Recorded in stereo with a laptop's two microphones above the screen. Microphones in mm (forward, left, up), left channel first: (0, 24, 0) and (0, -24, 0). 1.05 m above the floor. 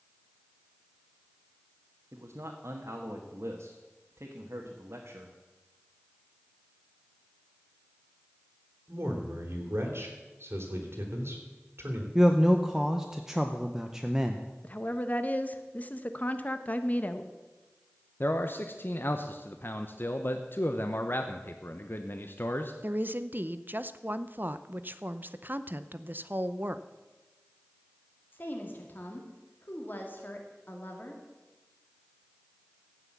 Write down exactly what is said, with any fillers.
It was not unalloyed bliss, taking her to the lecture. "Mortimer, you wretch," says Lady Tippins, turning... "You have no cause to trouble about your men." "However that is, this is the contract I've made out." "There are sixteen ounces to the pound still, but two of them are wrapping paper in a good many stores." "There is indeed just one thought which forms the content of this whole work." "Say, Mister Tom, who was her a lover?"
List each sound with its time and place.
2.1 s a man speaking: 80° right, 1.3 m
8.9 s a man speaking: 60° right (ahead or behind), 3.5 m
12.2 s a man speaking: 10° right (ahead or behind), 0.6 m
14.6 s a woman speaking: 35° left (ahead or behind), 0.8 m
18.2 s a man speaking: 50° left (ahead or behind), 0.8 m
22.8 s a woman speaking: 45° right (ahead or behind), 0.5 m
28.3 s a woman speaking: 45° left (ahead or behind), 2 m